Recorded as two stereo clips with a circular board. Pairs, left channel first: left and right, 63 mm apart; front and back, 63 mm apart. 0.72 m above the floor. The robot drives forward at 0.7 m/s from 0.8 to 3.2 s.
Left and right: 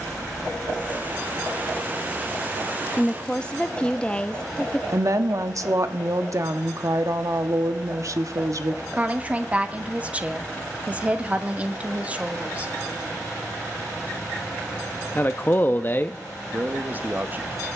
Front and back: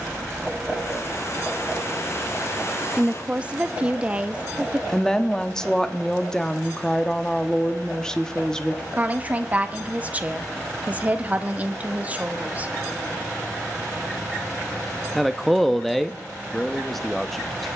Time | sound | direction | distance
3.0 | a woman speaking | 95° left | 0.5 m
4.9 | a woman speaking | 80° right | 1.1 m
8.9 | a woman speaking | 140° right | 1.1 m
15.2 | a man speaking | 85° left | 0.6 m
16.5 | a man speaking | 85° right | 1.0 m